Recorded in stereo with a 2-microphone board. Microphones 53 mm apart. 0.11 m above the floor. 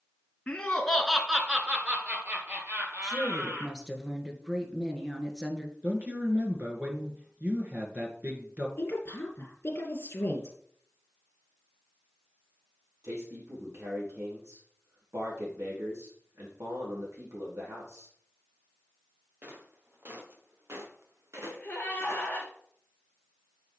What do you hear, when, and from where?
0.5 s laughter: 20° left (ahead or behind), 1.2 m; by 3.7 s 50° right (ahead or behind), 3 m
3.0 s a woman speaking: 10° right (ahead or behind), 1.9 m
5.8 s a man speaking: 35° right (ahead or behind), 1.9 m
8.8 s a woman speaking: 50° left (ahead or behind), 2.5 m
13.0 s a man speaking: 75° right (ahead or behind), 4.5 m
19.4 s footsteps: 35° right (ahead or behind), 3.5 m; by 22.2 s 80° right, 2.5 m
21.3 s a gasp: 25° left (ahead or behind), 5 m